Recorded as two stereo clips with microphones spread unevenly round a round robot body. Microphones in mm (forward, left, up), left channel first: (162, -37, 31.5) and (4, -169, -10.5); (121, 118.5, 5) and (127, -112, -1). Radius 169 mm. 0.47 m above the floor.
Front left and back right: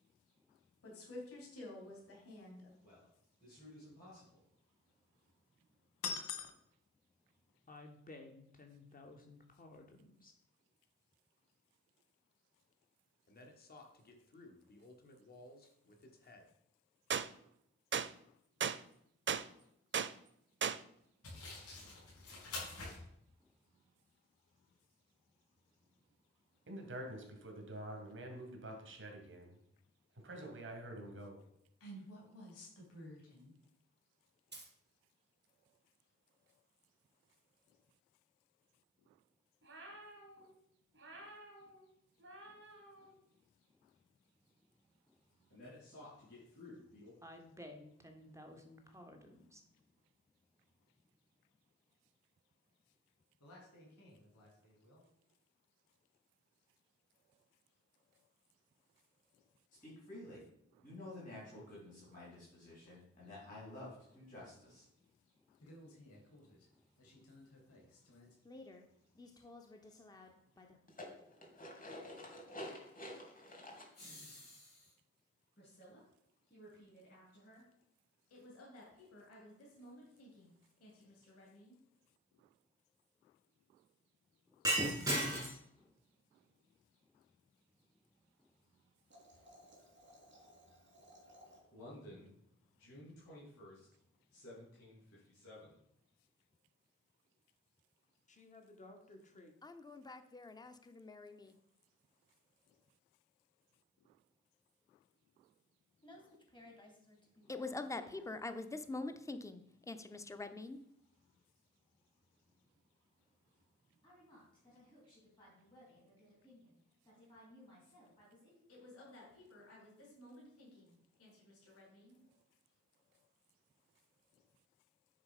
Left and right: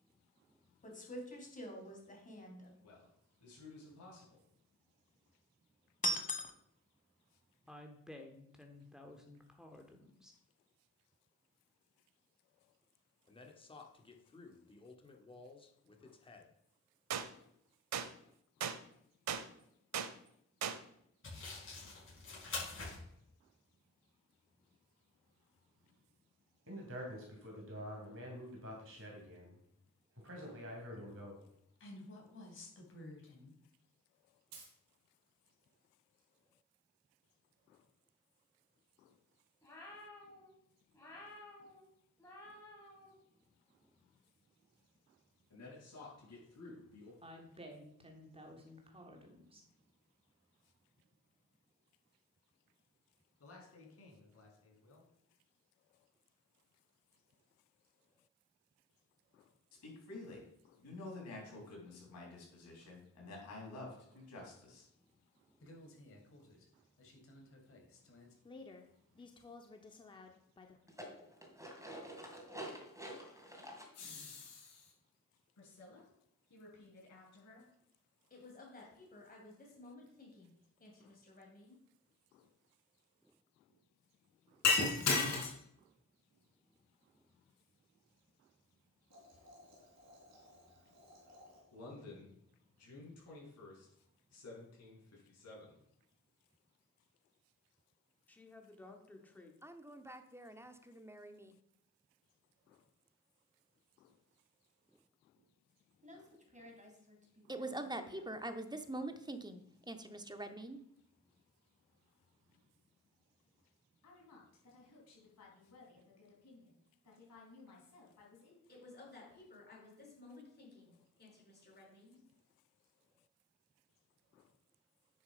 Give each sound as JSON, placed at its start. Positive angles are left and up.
{"t": 0.8, "sound": "a woman speaking", "azimuth_deg": 35, "distance_m": 3.0}
{"t": 2.8, "sound": "a man speaking", "azimuth_deg": 105, "distance_m": 3.5}
{"t": 6.0, "sound": "breaking glass", "azimuth_deg": 35, "distance_m": 1.0}
{"t": 7.7, "sound": "a woman speaking", "azimuth_deg": -5, "distance_m": 1.1}
{"t": 13.3, "sound": "a man speaking", "azimuth_deg": 40, "distance_m": 1.4}
{"t": 17.1, "sound": "a gunshot", "azimuth_deg": -100, "distance_m": 0.5}
{"t": 21.2, "sound": "sawing", "azimuth_deg": 65, "distance_m": 5.5}
{"t": 26.7, "sound": "a man speaking", "azimuth_deg": -135, "distance_m": 2.5}
{"t": 31.8, "sound": "a woman speaking", "azimuth_deg": 65, "distance_m": 4.0}
{"t": 34.5, "sound": "a dropped coin", "azimuth_deg": -100, "distance_m": 2.5}
{"t": 39.6, "sound": "a cat meowing", "azimuth_deg": 175, "distance_m": 1.4}
{"t": 45.5, "sound": "a man speaking", "azimuth_deg": 90, "distance_m": 5.5}
{"t": 47.2, "sound": "a woman speaking", "azimuth_deg": -115, "distance_m": 1.2}
{"t": 53.4, "sound": "a man speaking", "azimuth_deg": 75, "distance_m": 4.0}
{"t": 59.7, "sound": "a man speaking", "azimuth_deg": 110, "distance_m": 4.0}
{"t": 65.6, "sound": "a man speaking", "azimuth_deg": 70, "distance_m": 3.0}
{"t": 68.5, "sound": "a woman speaking", "azimuth_deg": 115, "distance_m": 0.7}
{"t": 70.9, "sound": "dishes clattering", "azimuth_deg": -10, "distance_m": 2.5}
{"t": 73.9, "sound": "laughter", "azimuth_deg": 105, "distance_m": 4.5}
{"t": 75.6, "sound": "a woman speaking", "azimuth_deg": 105, "distance_m": 5.5}
{"t": 78.3, "sound": "a woman speaking", "azimuth_deg": 40, "distance_m": 2.5}
{"t": 84.6, "sound": "breaking glass", "azimuth_deg": 140, "distance_m": 1.6}
{"t": 89.1, "sound": "boiling", "azimuth_deg": -115, "distance_m": 3.0}
{"t": 91.7, "sound": "a man speaking", "azimuth_deg": 90, "distance_m": 5.0}
{"t": 98.3, "sound": "a woman speaking", "azimuth_deg": 15, "distance_m": 1.3}
{"t": 99.6, "sound": "a woman speaking", "azimuth_deg": -30, "distance_m": 0.7}
{"t": 106.0, "sound": "a woman speaking", "azimuth_deg": -30, "distance_m": 3.0}
{"t": 107.5, "sound": "a woman speaking", "azimuth_deg": -45, "distance_m": 0.7}
{"t": 114.0, "sound": "a woman speaking", "azimuth_deg": 120, "distance_m": 3.0}
{"t": 118.7, "sound": "a woman speaking", "azimuth_deg": 45, "distance_m": 6.0}